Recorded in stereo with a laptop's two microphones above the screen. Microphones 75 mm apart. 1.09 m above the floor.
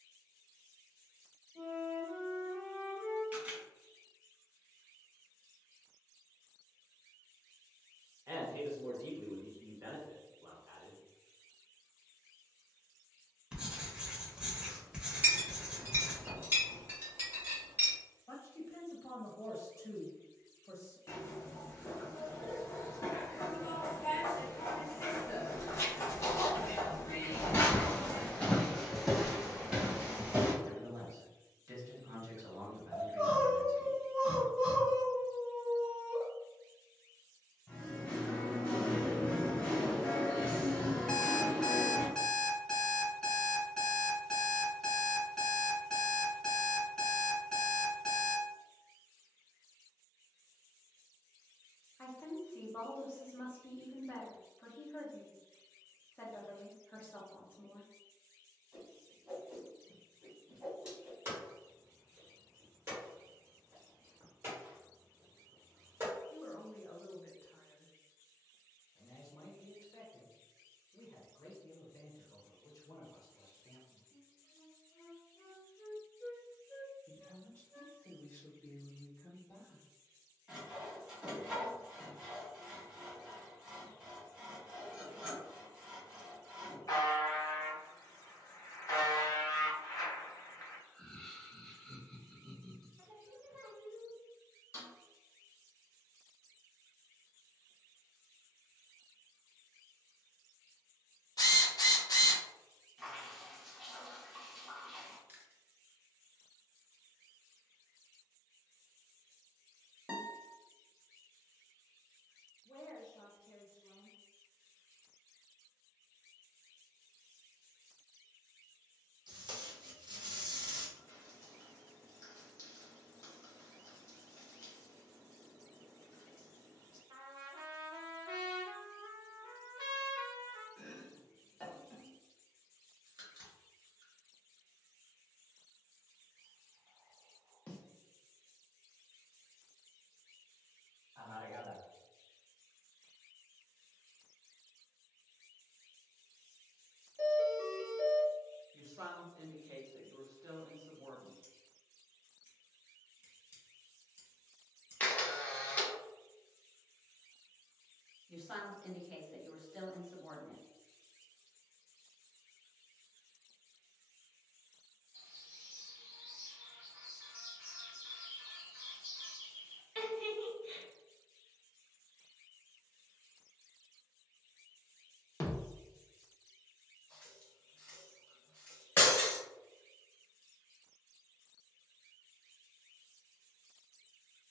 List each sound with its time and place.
1.6 s a flute: 15° right (ahead or behind), 1.0 m
3.3 s a camera shutter: 20° right (ahead or behind), 0.8 m
8.3 s a man speaking: 40° right (ahead or behind), 0.9 m
13.5 s writing: 10° right (ahead or behind), 0.8 m
15.2 s a clink: 30° right (ahead or behind), 1.1 m
18.3 s a woman speaking: 40° left (ahead or behind), 1.0 m
21.1 s a zipper: 40° left (ahead or behind), 0.5 m
27.3 s footsteps: 35° left (ahead or behind), 1.2 m; by 30.5 s 25° right (ahead or behind), 1.5 m
30.6 s a man speaking: 45° right (ahead or behind), 1.0 m
32.9 s crying: 15° right (ahead or behind), 0.8 m
37.7 s singing: 25° left (ahead or behind), 1.2 m
41.1 s an alarm clock: 5° left (ahead or behind), 1.1 m
52.0 s a woman speaking: 25° left (ahead or behind), 0.7 m
58.7 s a whoosh: 15° right (ahead or behind), 1.3 m
61.2 s hammering: 35° right (ahead or behind), 1.0 m
66.3 s a woman speaking: 25° left (ahead or behind), 0.5 m
69.0 s a man speaking: 55° left (ahead or behind), 0.7 m
74.1 s a flute: 35° left (ahead or behind), 1.3 m
77.1 s a woman speaking: 35° left (ahead or behind), 0.9 m
80.5 s sawing: 15° right (ahead or behind), 0.9 m
86.9 s a buzzer: 50° left (ahead or behind), 0.7 m
90.9 s laughter: 10° left (ahead or behind), 0.8 m
93.0 s singing: 20° right (ahead or behind), 0.8 m
94.7 s a snare drum: 40° left (ahead or behind), 1.1 m
101.4 s a drill: 55° left (ahead or behind), 0.6 m
103.0 s dripping: 5° right (ahead or behind), 0.7 m
105.3 s chewing: 25° right (ahead or behind), 0.5 m
110.1 s a guitar: 15° right (ahead or behind), 0.9 m
112.7 s a woman speaking: 60° left (ahead or behind), 0.7 m
119.3 s tape being pulled: 80° right, 0.7 m
121.0 s dripping: 40° left (ahead or behind), 1.2 m
127.1 s a trumpet: 75° right (ahead or behind), 0.5 m
130.8 s chopping: 10° left (ahead or behind), 0.7 m
133.1 s a crack: 60° right (ahead or behind), 0.8 m
137.7 s a snare drum: 20° left (ahead or behind), 0.6 m
141.2 s a man speaking: 45° right (ahead or behind), 1.1 m
147.2 s a doorbell: 35° right (ahead or behind), 1.1 m
148.7 s a woman speaking: 45° right (ahead or behind), 0.6 m
151.4 s scissors: 35° right (ahead or behind), 1.5 m
155.0 s a camera shutter: 20° left (ahead or behind), 0.6 m
158.3 s a woman speaking: 5° right (ahead or behind), 1.0 m
165.1 s a bird: 35° right (ahead or behind), 1.3 m
169.9 s a giggle: 10° left (ahead or behind), 0.9 m
175.4 s a thud: 45° left (ahead or behind), 0.7 m
177.1 s a running tap: 15° left (ahead or behind), 0.7 m
179.0 s breaking glass: 30° left (ahead or behind), 0.9 m